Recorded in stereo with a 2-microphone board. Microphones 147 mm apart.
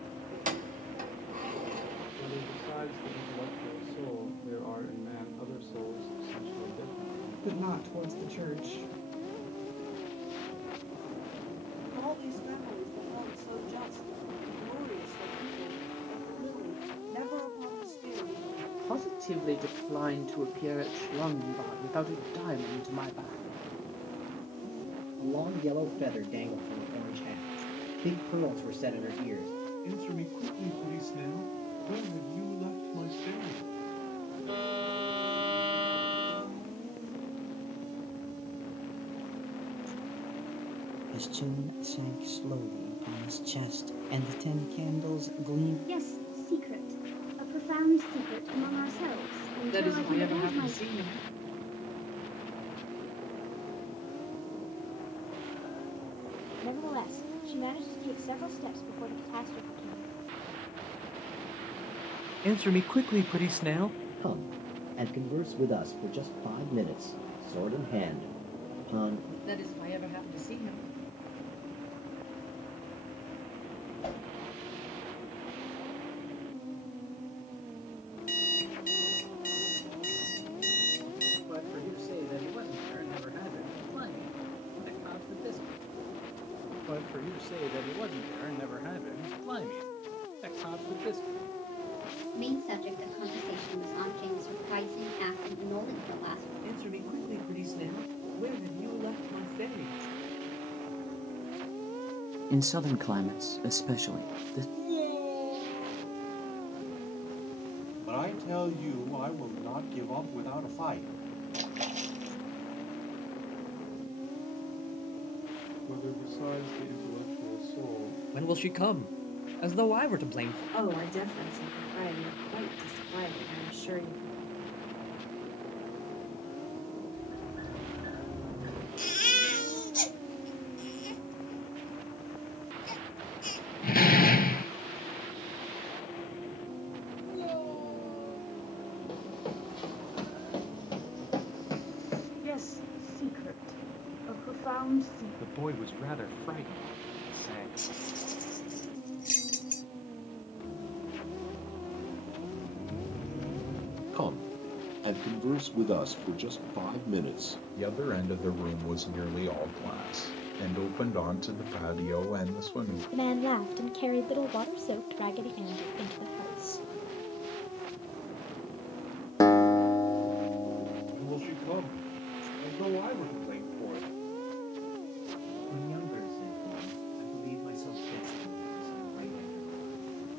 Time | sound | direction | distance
0.3 | keys jangling | 60° right (ahead or behind) | 1.5 m
2.2 | a man speaking | 40° left (ahead or behind) | 2.5 m
7.4 | a woman speaking | 45° right (ahead or behind) | 1.3 m
11.8 | a woman speaking | 45° right (ahead or behind) | 2 m
18.6 | a woman speaking | centre (ahead or behind) | 1.0 m
25.2 | a man speaking | 80° right | 0.9 m
29.8 | a man speaking | 60° left (ahead or behind) | 2.5 m
34.5 | a violin | 35° right (ahead or behind) | 0.9 m
41.1 | a man speaking | 40° right (ahead or behind) | 0.6 m
45.9 | a woman speaking | 50° right (ahead or behind) | 1.9 m
49.7 | a woman speaking | 75° left (ahead or behind) | 2.0 m
56.6 | a woman speaking | 30° left (ahead or behind) | 1.0 m
62.4 | a man speaking | 10° right (ahead or behind) | 0.6 m
64.2 | a man speaking | 60° right (ahead or behind) | 0.7 m
69.5 | a woman speaking | 75° left (ahead or behind) | 1.4 m
74.0 | a whoosh | 40° left (ahead or behind) | 3.5 m
78.3 | an alarm clock | 65° left (ahead or behind) | 1.1 m
81.5 | a man speaking | 20° right (ahead or behind) | 2.5 m
86.9 | a man speaking | centre (ahead or behind) | 0.7 m
92.3 | a woman speaking | 50° left (ahead or behind) | 3 m
96.6 | a man speaking | 65° right (ahead or behind) | 1.5 m
102.5 | a man speaking | 20° right (ahead or behind) | 0.7 m
104.8 | a man speaking | 80° right | 2 m
108.1 | a man speaking | 45° left (ahead or behind) | 2.0 m
111.5 | a splash | 50° right (ahead or behind) | 0.6 m
115.9 | a man speaking | 55° left (ahead or behind) | 2.5 m
118.3 | a man speaking | 70° left (ahead or behind) | 0.5 m
120.7 | a woman speaking | 45° left (ahead or behind) | 3 m
127.1 | a sliding door | 30° right (ahead or behind) | 2.5 m
129.0 | a baby crying | 65° left (ahead or behind) | 1.0 m
133.8 | a door slam | 75° left (ahead or behind) | 0.5 m
137.2 | a man speaking | 70° left (ahead or behind) | 2 m
139.1 | running footsteps | 35° left (ahead or behind) | 2.5 m
142.4 | a woman speaking | 15° left (ahead or behind) | 1.6 m
145.4 | a man speaking | 10° left (ahead or behind) | 0.7 m
147.8 | keys jangling | 60° left (ahead or behind) | 0.8 m
150.6 | a squeak | 55° left (ahead or behind) | 3.5 m
154.1 | a man speaking | 40° right (ahead or behind) | 0.9 m
157.8 | a man speaking | 25° left (ahead or behind) | 1.0 m
163.1 | a woman speaking | 40° left (ahead or behind) | 0.7 m
169.4 | a guitar | 20° left (ahead or behind) | 0.5 m
171.1 | a man speaking | 70° left (ahead or behind) | 1.7 m
175.7 | a man speaking | 35° left (ahead or behind) | 3 m